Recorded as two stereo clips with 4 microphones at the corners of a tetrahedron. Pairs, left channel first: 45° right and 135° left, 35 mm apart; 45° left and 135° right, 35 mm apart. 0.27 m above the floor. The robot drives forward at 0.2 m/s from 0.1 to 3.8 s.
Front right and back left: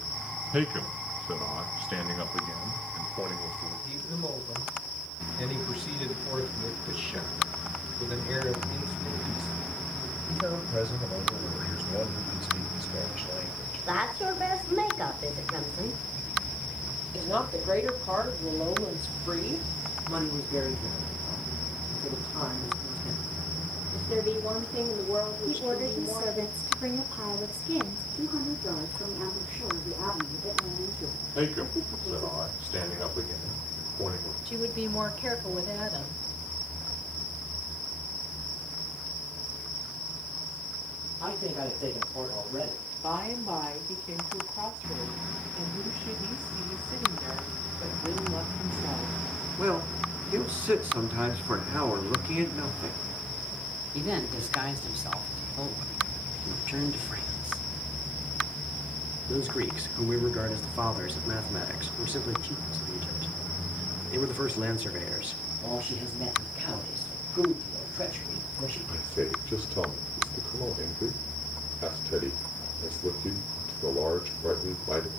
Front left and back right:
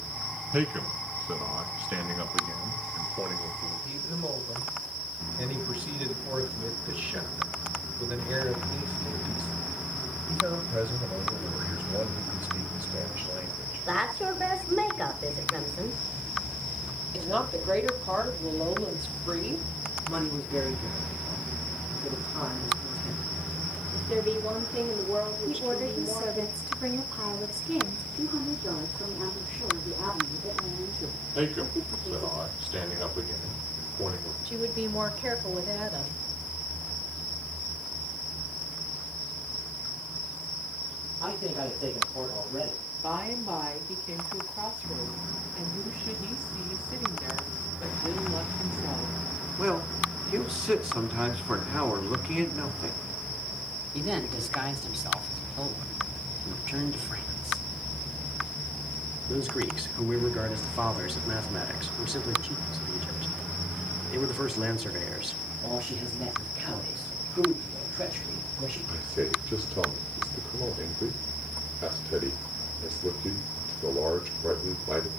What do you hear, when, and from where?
0.5 s a man speaking: 175° right, 2.5 m
3.9 s a man speaking: 155° right, 2 m
10.3 s a man speaking: 155° right, 3.5 m
13.9 s a woman speaking: 155° left, 1.2 m
17.1 s a woman speaking: 170° left, 8 m
20.1 s a man speaking: 145° left, 6.5 m
23.9 s a woman speaking: 165° left, 7 m
25.5 s a woman speaking: 160° left, 3.5 m
28.1 s a woman speaking: 165° left, 7.5 m
31.4 s a man speaking: 160° left, 9 m
34.5 s a woman speaking: 165° right, 1.6 m
41.2 s a man speaking: 155° left, 8.5 m
43.0 s a woman speaking: 175° left, 5 m
49.6 s a man speaking: 160° left, 3 m
53.9 s a man speaking: 155° left, 1.7 m
59.3 s a man speaking: 160° left, 2.0 m
65.6 s a man speaking: 150° left, 5.5 m
68.9 s a man speaking: 165° left, 5.5 m